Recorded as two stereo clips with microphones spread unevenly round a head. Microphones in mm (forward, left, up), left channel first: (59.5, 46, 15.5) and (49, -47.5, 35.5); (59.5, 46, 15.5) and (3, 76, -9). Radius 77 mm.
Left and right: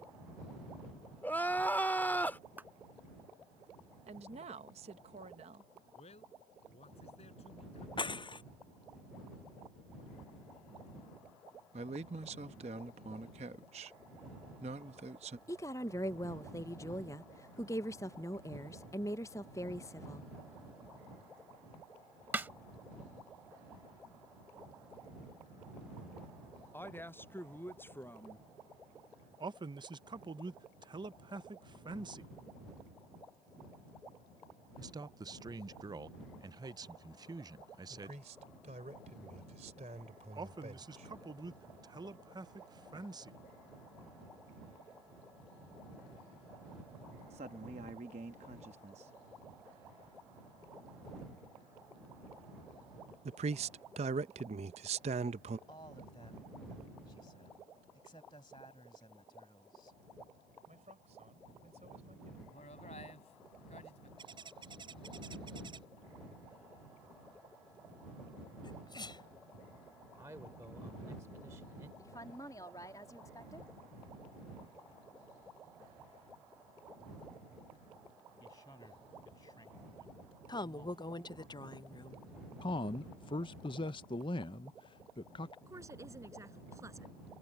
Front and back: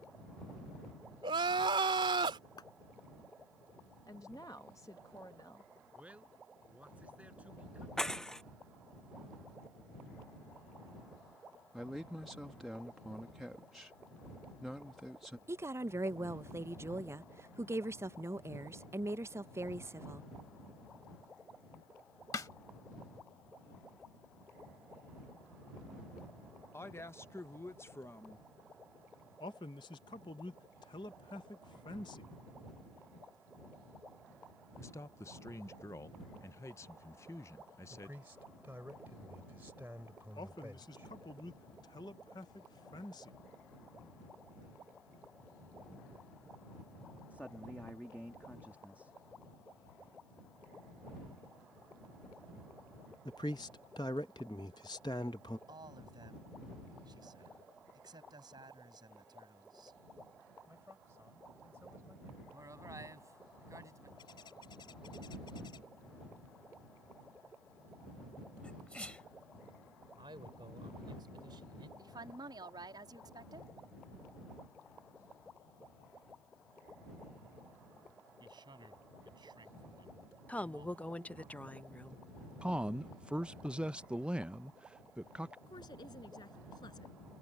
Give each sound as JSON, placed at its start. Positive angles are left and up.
{"t": 1.2, "sound": "crying", "azimuth_deg": 170}
{"t": 2.6, "sound": "a clap", "azimuth_deg": -25}
{"t": 4.1, "sound": "a woman speaking", "azimuth_deg": -100}
{"t": 6.0, "sound": "a man speaking", "azimuth_deg": 80}
{"t": 8.0, "sound": "breaking glass", "azimuth_deg": 45}
{"t": 11.7, "sound": "a man speaking", "azimuth_deg": -125}
{"t": 15.5, "sound": "a woman speaking", "azimuth_deg": 135}
{"t": 22.3, "sound": "a snare drum", "azimuth_deg": -30}
{"t": 26.7, "sound": "a woman speaking", "azimuth_deg": 30}
{"t": 29.4, "sound": "a man speaking", "azimuth_deg": -55}
{"t": 34.8, "sound": "a man speaking", "azimuth_deg": -80}
{"t": 37.9, "sound": "a man speaking", "azimuth_deg": -130}
{"t": 40.4, "sound": "a man speaking", "azimuth_deg": -55}
{"t": 47.3, "sound": "a man speaking", "azimuth_deg": -110}
{"t": 53.2, "sound": "a man speaking", "azimuth_deg": -95}
{"t": 55.7, "sound": "a man speaking", "azimuth_deg": 145}
{"t": 60.7, "sound": "a man speaking", "azimuth_deg": -135}
{"t": 62.5, "sound": "a man speaking", "azimuth_deg": 115}
{"t": 64.2, "sound": "a bird", "azimuth_deg": -60}
{"t": 68.6, "sound": "a sneeze", "azimuth_deg": 40}
{"t": 70.2, "sound": "a man speaking", "azimuth_deg": -165}
{"t": 72.0, "sound": "a woman speaking", "azimuth_deg": 150}
{"t": 78.4, "sound": "a man speaking", "azimuth_deg": 150}
{"t": 80.5, "sound": "a woman speaking", "azimuth_deg": 50}
{"t": 82.6, "sound": "a man speaking", "azimuth_deg": 90}
{"t": 85.7, "sound": "a woman speaking", "azimuth_deg": -40}